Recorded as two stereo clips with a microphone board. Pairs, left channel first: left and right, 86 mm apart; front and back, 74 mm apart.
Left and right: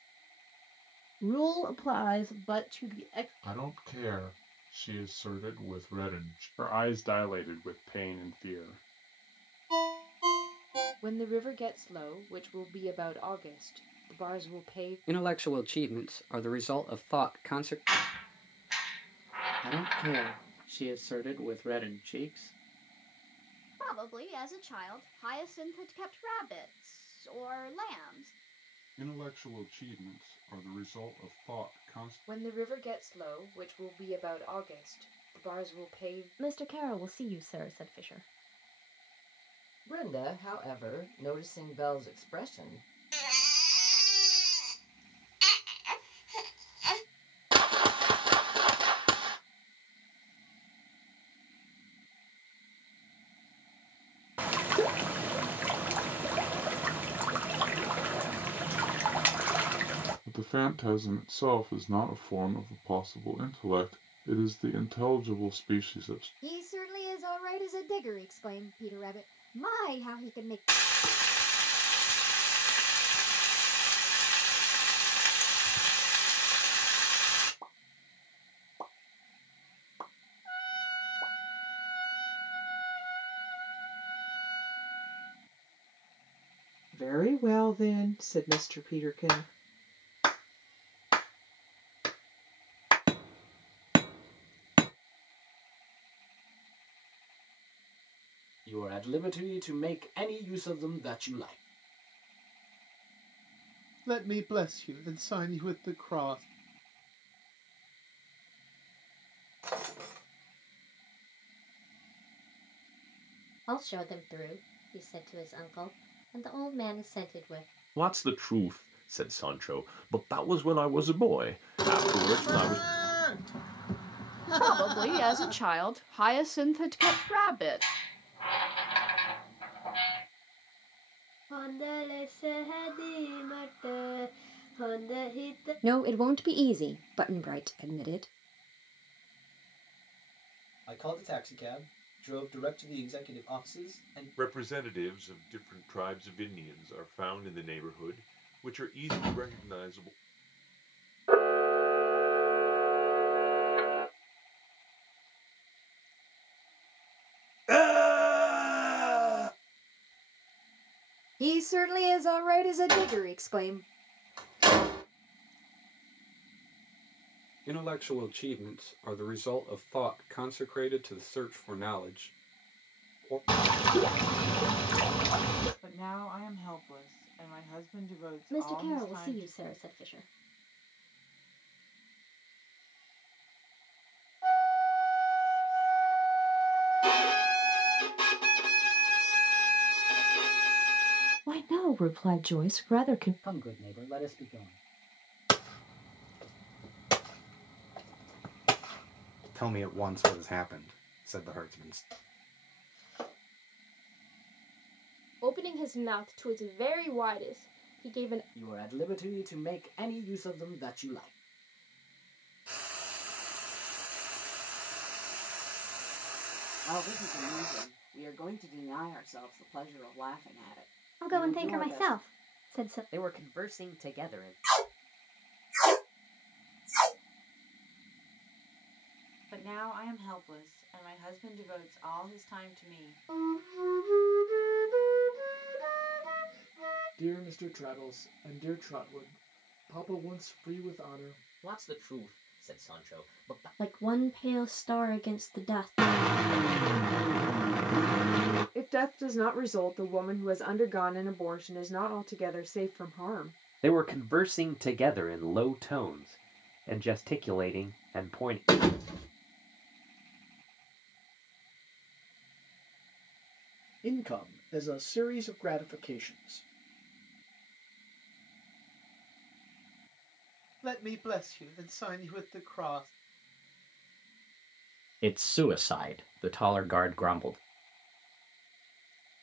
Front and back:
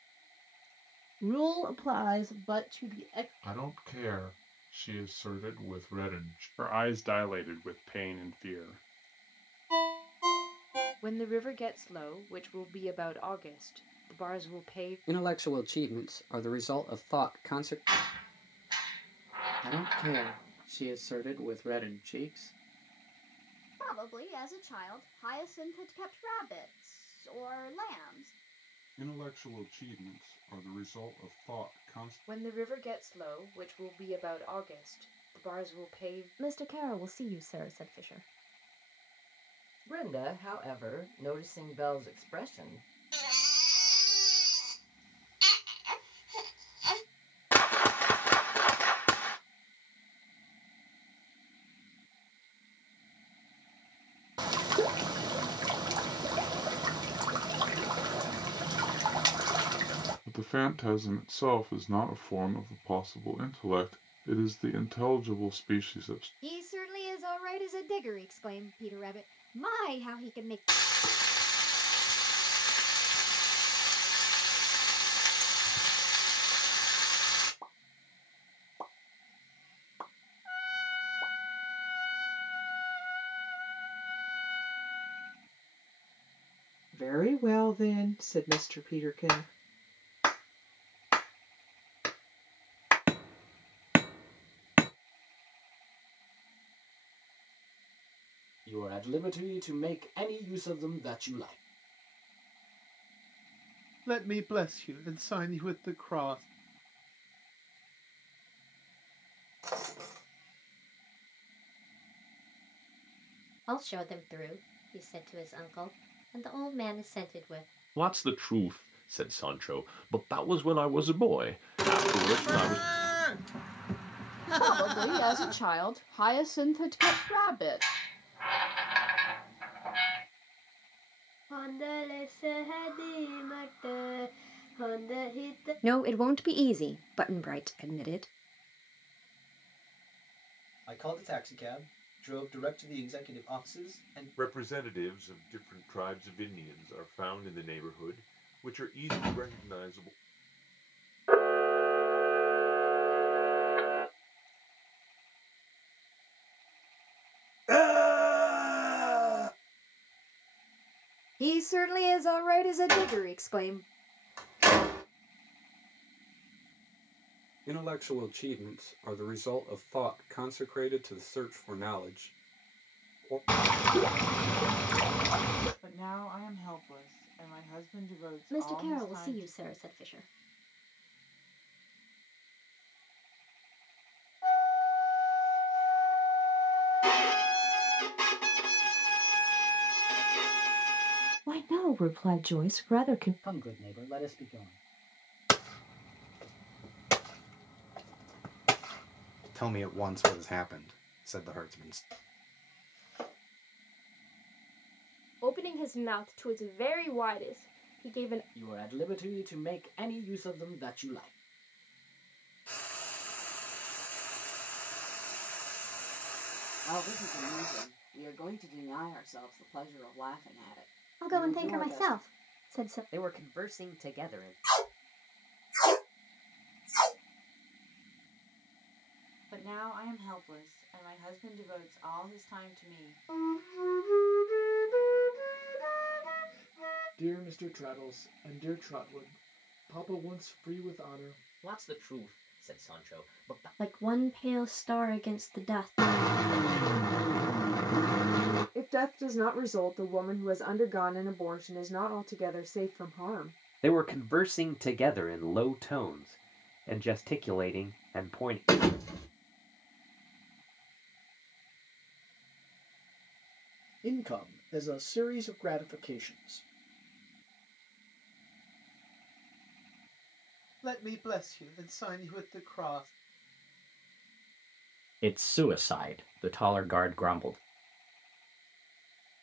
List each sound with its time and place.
1.2 s a woman speaking: 90° left, 0.7 m; by 3.3 s straight behind, 1.5 m
3.4 s a man speaking: 115° right, 1.7 m
6.6 s a man speaking: 90° left, 0.9 m
9.7 s a ringtone: 115° right, 1.4 m
11.0 s a woman speaking: 75° right, 0.6 m
15.1 s a man speaking: 15° left, 0.6 m
17.9 s a squeak: 175° right, 0.8 m
19.6 s a man speaking: 155° right, 1.0 m
23.8 s a woman speaking: 15° left, 0.8 m
29.0 s a man speaking: 30° right, 1.2 m
32.3 s a woman speaking: 130° right, 1.4 m
36.4 s a woman speaking: 160° right, 0.6 m
39.9 s a woman speaking: 115° left, 1.1 m
43.1 s a baby crying: straight behind, 1.7 m
47.5 s a whoosh: 65° right, 0.5 m
54.4 s a bird: 160° right, 0.6 m
60.3 s a man speaking: 105° right, 0.7 m
66.4 s a woman speaking: 80° left, 0.7 m
70.7 s frying: 25° left, 1.4 m
77.6 s a pop: 115° right, 0.8 m
80.5 s a trumpet: 105° left, 0.8 m
86.9 s a woman speaking: 50° left, 1.2 m
88.5 s a clap: 65° left, 1.7 m
93.1 s hammering: 115° right, 0.6 m
98.7 s a man speaking: 175° right, 1.8 m
104.1 s a man speaking: 110° right, 0.6 m
109.6 s a drawer: 150° right, 0.7 m
113.7 s a woman speaking: 90° left, 1.1 m
118.0 s a man speaking: 125° right, 0.6 m
121.8 s laughter: 90° left, 0.5 m
124.6 s a woman speaking: straight ahead, 0.6 m
127.0 s a squeak: 90° left, 1.2 m
131.5 s singing: 70° left, 2.0 m
135.8 s a woman speaking: 75° right, 0.6 m
140.9 s a man speaking: 65° left, 1.7 m
144.4 s a man speaking: 10° right, 1.0 m
149.1 s a thud: 65° left, 1.7 m
151.3 s a camera shutter: 120° right, 1.1 m
157.7 s a shout: straight behind, 1.2 m
161.4 s a woman speaking: 45° right, 0.7 m
162.9 s a door slam: 120° right, 1.2 m
167.7 s a man speaking: 155° left, 1.3 m
173.5 s a bird: 70° left, 1.8 m
175.8 s a woman speaking: 45° left, 1.6 m
178.5 s a woman speaking: 90° left, 1.5 m
184.4 s a flute: 35° left, 1.6 m
187.0 s a violin: 70° left, 1.8 m
191.5 s a woman speaking: 150° right, 0.6 m
193.4 s a man speaking: 45° left, 1.7 m
195.5 s hammering: 50° left, 1.5 m
199.6 s a man speaking: 85° right, 1.0 m
202.1 s chopping: 45° left, 1.7 m
205.4 s a woman speaking: 55° right, 0.7 m
208.6 s a man speaking: 55° left, 1.0 m
212.7 s frying: 40° right, 0.7 m
216.8 s a woman speaking: 20° left, 1.1 m
221.2 s a woman speaking: 155° right, 0.7 m
223.1 s a man speaking: 145° right, 0.7 m
224.6 s tape being pulled: straight ahead, 1.4 m
229.5 s a woman speaking: 175° right, 1.6 m
233.3 s a flute: 45° right, 0.6 m
237.2 s a man speaking: 130° right, 1.0 m
241.6 s a man speaking: 115° right, 1.3 m
243.8 s a woman speaking: 85° left, 1.0 m
246.0 s a drill: 10° right, 0.8 m
248.8 s a woman speaking: 170° right, 1.1 m
253.8 s a man speaking: 45° right, 0.7 m
258.7 s a thud: 45° left, 1.1 m
264.0 s a man speaking: 165° left, 1.5 m
270.8 s a man speaking: 10° left, 1.5 m
275.2 s a man speaking: 150° right, 0.6 m